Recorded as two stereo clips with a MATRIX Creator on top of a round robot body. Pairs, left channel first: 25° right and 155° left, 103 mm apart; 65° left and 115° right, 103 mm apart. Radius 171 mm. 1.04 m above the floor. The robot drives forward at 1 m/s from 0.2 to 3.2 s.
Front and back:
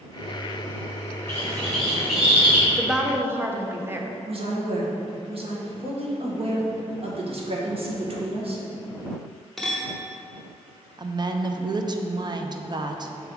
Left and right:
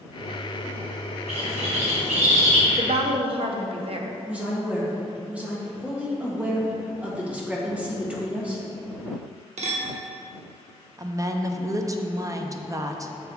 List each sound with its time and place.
1.3 s a bird: 95° right, 2 m; by 2.6 s 125° right, 2.5 m
2.7 s a woman speaking: 95° right, 0.7 m; by 4.2 s 135° right, 0.9 m
4.2 s a woman speaking: 170° left, 1.5 m
9.6 s a clink: 110° right, 1.1 m
11.0 s a woman speaking: 165° right, 0.8 m